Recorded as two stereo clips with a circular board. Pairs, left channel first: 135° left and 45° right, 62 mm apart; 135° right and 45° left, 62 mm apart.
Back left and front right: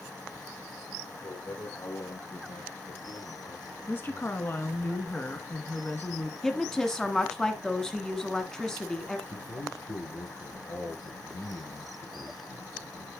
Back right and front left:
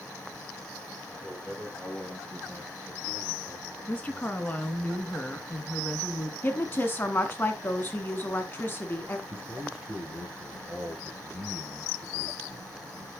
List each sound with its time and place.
1.1 s a man speaking: 125° left, 7 m; by 4.9 s 155° left, 4.5 m
3.9 s a woman speaking: 170° left, 1.4 m
6.4 s a woman speaking: 150° right, 1.4 m
9.3 s a man speaking: 125° left, 3 m